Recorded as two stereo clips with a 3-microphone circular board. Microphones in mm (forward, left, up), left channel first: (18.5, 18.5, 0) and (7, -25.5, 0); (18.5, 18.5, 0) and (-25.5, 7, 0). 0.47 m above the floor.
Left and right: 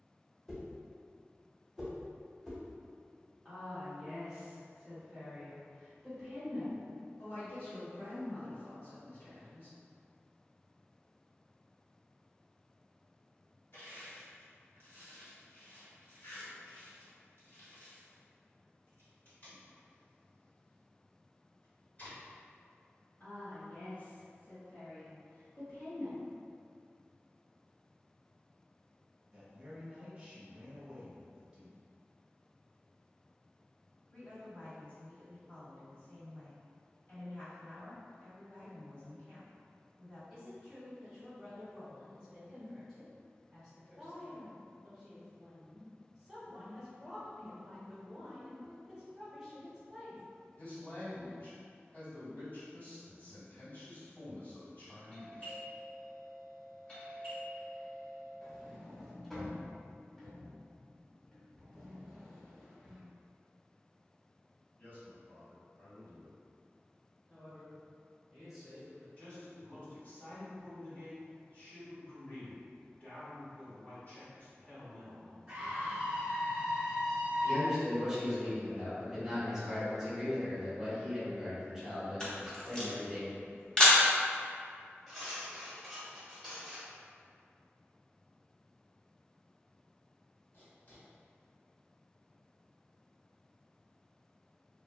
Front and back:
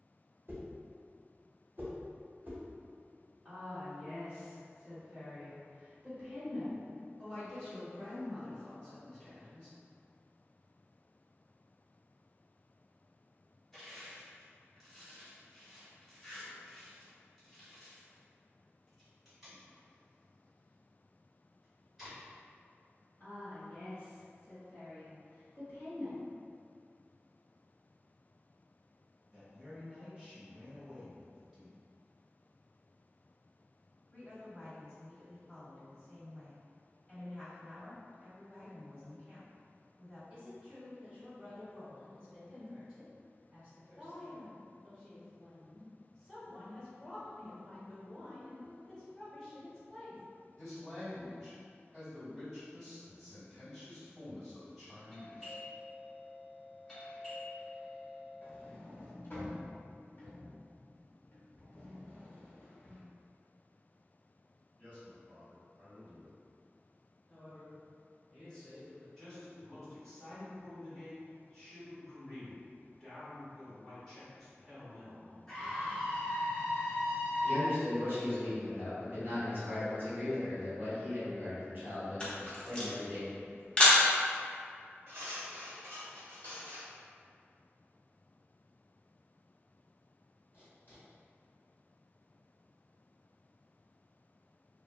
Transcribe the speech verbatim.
Ah, yes, said Ferrier. The penman. Oh, I guess your grandmother thought so, Mister Evans. Ah, yes, said Ferrier. The penman. That very night, she ran away with the two. Three other wagons immediately followed in the same way, and in half an hour, every wagon was in camp. Without Is it true that your brother Roland has been converted? Asked the first Sire, Clochier Fleming, someone has robbed me of my good wine and put this rubbish in its place. His language has the richness and sententious fullness of a Chinese. Yes, my father, I will do it. However, he has said that just at the most exciting point in the game, the ship would careen. Down go the white checkers pell-mell among them. He understood what she was weeping about, but could not in his heart once agree with her that what he had regarded from childhood was quite an everyday thing.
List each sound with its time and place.
0.5 s a whoosh: 160° left, 1.0 m
3.5 s a woman speaking: 145° left, 1.1 m
7.2 s a woman speaking: 85° left, 1.7 m
13.7 s crushing: 100° left, 1.5 m
19.2 s tape being pulled: 110° left, 1.6 m
23.2 s a woman speaking: 40° left, 1.8 m
29.3 s a man speaking: 120° right, 0.8 m
34.1 s a woman speaking: 75° left, 1.9 m
40.3 s a woman speaking: 160° left, 1.1 m
44.0 s a woman speaking: 55° right, 1.2 m
50.6 s a man speaking: 90° left, 2.0 m
55.1 s a doorbell: 70° left, 1.5 m
58.4 s a sliding door: 10° right, 0.6 m
64.8 s a man speaking: 70° left, 1.8 m
67.3 s a man speaking: 30° right, 1.0 m
69.2 s a man speaking: 90° left, 1.3 m
75.5 s a scream: 60° right, 0.8 m
77.4 s a man speaking: straight behind, 1.3 m
82.2 s a camera shutter: 35° left, 0.6 m
85.1 s cutlery clinking: 170° left, 0.8 m
90.5 s writing: 45° left, 1.5 m